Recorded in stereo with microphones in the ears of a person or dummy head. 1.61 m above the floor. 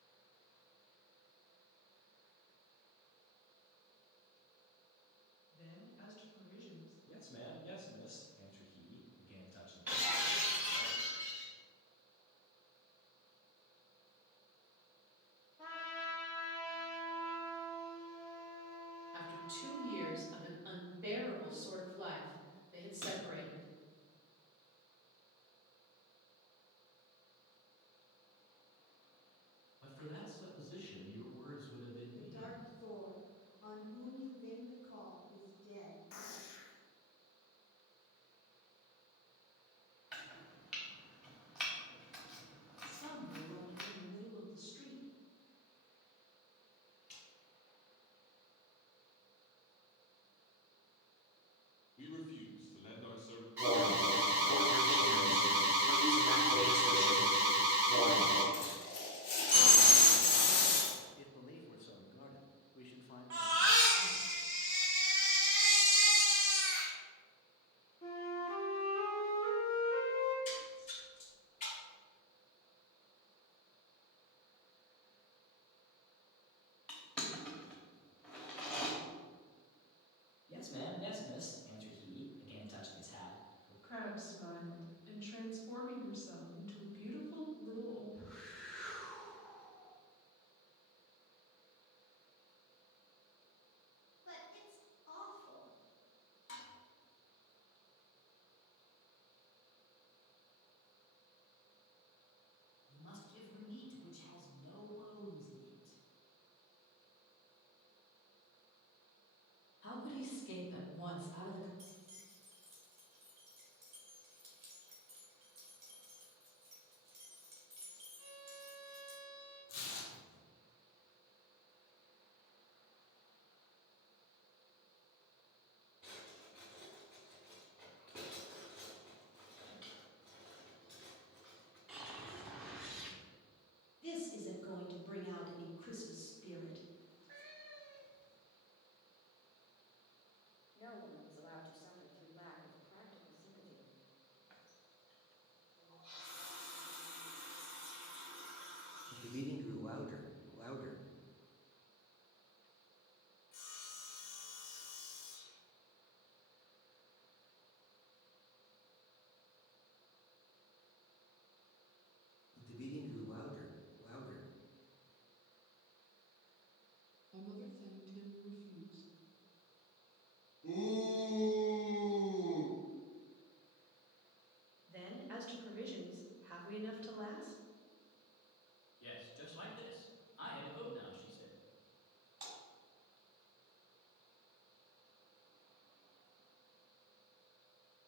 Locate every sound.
5.5 s a woman speaking: 45° left (ahead or behind), 2.0 m
7.1 s a man speaking: 40° left (ahead or behind), 1.1 m
9.9 s breaking glass: 10° right (ahead or behind), 0.9 m
15.6 s a trumpet: 5° left (ahead or behind), 0.5 m
19.1 s a woman speaking: 15° right (ahead or behind), 2.0 m
23.0 s breaking glass: 10° right (ahead or behind), 1.8 m
29.8 s a man speaking: 85° left, 2.0 m
32.1 s a woman speaking: 75° left (ahead or behind), 1.1 m
36.1 s a gunshot: 85° left, 0.6 m
40.1 s chopping: 5° right (ahead or behind), 0.8 m
42.8 s a woman speaking: centre (ahead or behind), 1.6 m
47.1 s a snare drum: 5° right (ahead or behind), 1.7 m
52.0 s a man speaking: 35° left (ahead or behind), 0.9 m
53.6 s an alarm: 15° right (ahead or behind), 1.5 m
58.5 s a dropped coin: 45° left (ahead or behind), 1.5 m
61.2 s a man speaking: 35° left (ahead or behind), 0.5 m
63.3 s a baby crying: 20° right (ahead or behind), 0.7 m
68.0 s a flute: 20° left (ahead or behind), 0.6 m
70.5 s a splash: 35° left (ahead or behind), 1.7 m
76.9 s crushing: 5° left (ahead or behind), 0.9 m
80.5 s a man speaking: 25° left (ahead or behind), 1.8 m
83.8 s a woman speaking: 15° left (ahead or behind), 1.6 m
88.1 s a whoosh: centre (ahead or behind), 0.5 m
94.2 s a woman speaking: 60° left (ahead or behind), 1.0 m
96.5 s dishes clattering: 45° left (ahead or behind), 1.0 m
102.9 s a man speaking: 80° left, 2 m
109.8 s a woman speaking: 70° left (ahead or behind), 1.5 m
111.8 s keys jangling: 20° right (ahead or behind), 0.9 m
118.2 s a violin: centre (ahead or behind), 1.5 m
119.7 s tearing paper: 45° left (ahead or behind), 1.1 m
126.0 s a drawer: 5° right (ahead or behind), 1.3 m
131.9 s a whoosh: 5° right (ahead or behind), 0.6 m
134.0 s a woman speaking: 30° left (ahead or behind), 1.4 m
137.0 s a cat meowing: 20° right (ahead or behind), 1.4 m
140.8 s a woman speaking: 20° left (ahead or behind), 0.9 m
144.5 s a running tap: 5° right (ahead or behind), 0.6 m
149.1 s a man speaking: 5° left (ahead or behind), 0.7 m
153.5 s sawing: 65° left (ahead or behind), 0.8 m
162.5 s a man speaking: 70° left (ahead or behind), 1.4 m
167.3 s a woman speaking: 40° right (ahead or behind), 1.2 m
170.6 s a shout: 75° left (ahead or behind), 2.0 m
174.9 s a woman speaking: 15° right (ahead or behind), 1.2 m
179.0 s a man speaking: 70° left (ahead or behind), 1.6 m
182.4 s a splash: 25° right (ahead or behind), 1.5 m